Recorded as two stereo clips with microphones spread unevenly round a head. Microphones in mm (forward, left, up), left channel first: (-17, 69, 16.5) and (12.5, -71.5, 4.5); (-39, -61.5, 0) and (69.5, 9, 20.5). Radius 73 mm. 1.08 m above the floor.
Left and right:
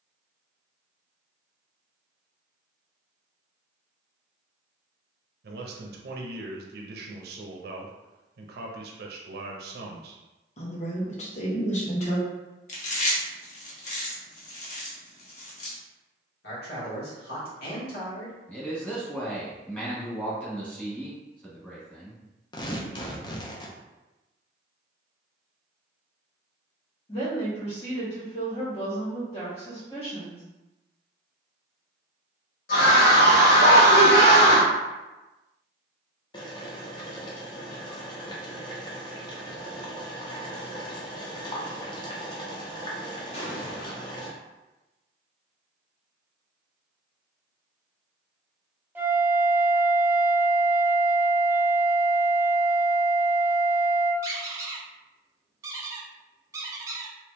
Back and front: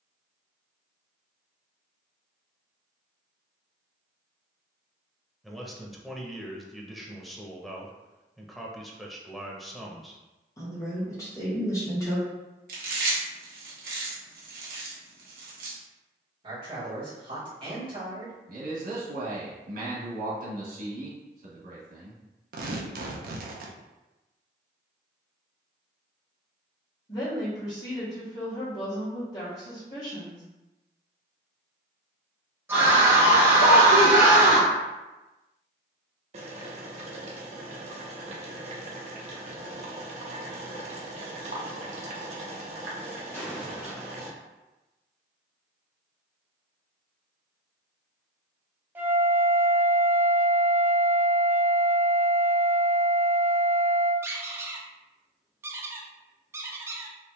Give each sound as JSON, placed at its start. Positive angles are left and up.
{"t": 5.4, "sound": "a man speaking", "azimuth_deg": -60, "distance_m": 0.7}
{"t": 10.6, "sound": "a woman speaking", "azimuth_deg": 145, "distance_m": 1.2}
{"t": 12.7, "sound": "chewing", "azimuth_deg": 60, "distance_m": 0.9}
{"t": 16.4, "sound": "a man speaking", "azimuth_deg": 90, "distance_m": 2.0}
{"t": 18.5, "sound": "a man speaking", "azimuth_deg": 20, "distance_m": 1.8}
{"t": 22.5, "sound": "tearing paper", "azimuth_deg": 40, "distance_m": 0.6}
{"t": 27.1, "sound": "a woman speaking", "azimuth_deg": 155, "distance_m": 1.8}
{"t": 32.7, "sound": "a scream", "azimuth_deg": 110, "distance_m": 1.4}
{"t": 36.3, "sound": "boiling", "azimuth_deg": 50, "distance_m": 0.7}
{"t": 43.3, "sound": "an explosion", "azimuth_deg": 130, "distance_m": 0.7}
{"t": 49.0, "sound": "a flute", "azimuth_deg": -5, "distance_m": 0.6}
{"t": 54.2, "sound": "a squeak", "azimuth_deg": -10, "distance_m": 0.6}